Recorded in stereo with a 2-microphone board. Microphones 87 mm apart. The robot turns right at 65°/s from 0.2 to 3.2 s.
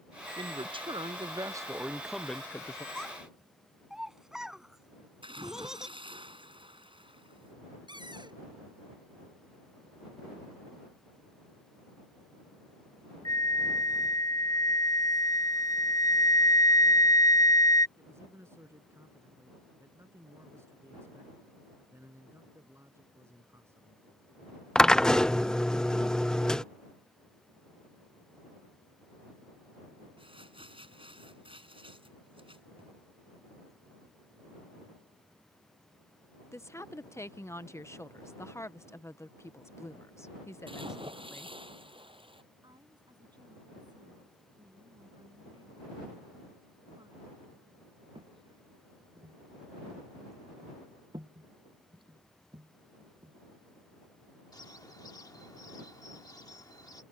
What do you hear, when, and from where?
0.4 s a man speaking: 115° right; by 2.9 s 45° left
3.0 s a child speaking: 10° left (ahead or behind); by 6.0 s 5° right (ahead or behind)
5.2 s a splash: 75° right (ahead or behind)
7.9 s a cupboard door: 60° right (ahead or behind)
13.2 s a flute: 45° left (ahead or behind)
18.0 s a man speaking: 30° right (ahead or behind)
24.8 s a drill: 5° left (ahead or behind)
30.2 s crumpling: 85° right
36.5 s a woman speaking: 35° left (ahead or behind)
40.7 s a splash: 80° right
42.6 s a woman speaking: 55° right (ahead or behind)
48.1 s footsteps: 65° right (ahead or behind); by 53.3 s 60° right (ahead or behind)
54.5 s a bird: 45° left (ahead or behind)